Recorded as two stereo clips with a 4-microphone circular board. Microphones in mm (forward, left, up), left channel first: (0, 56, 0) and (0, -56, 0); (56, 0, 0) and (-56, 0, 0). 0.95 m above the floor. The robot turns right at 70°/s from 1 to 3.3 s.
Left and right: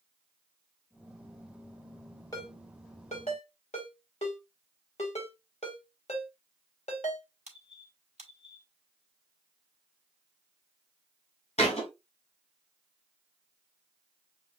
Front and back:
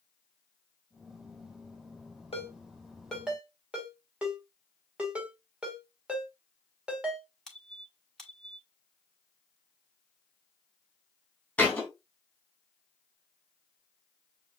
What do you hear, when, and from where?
2.3 s a ringtone: 30° left, 1.8 m; by 7.2 s 100° left, 1.8 m
7.5 s a squeak: 85° right, 1.2 m
11.6 s a thud: 80° left, 2.5 m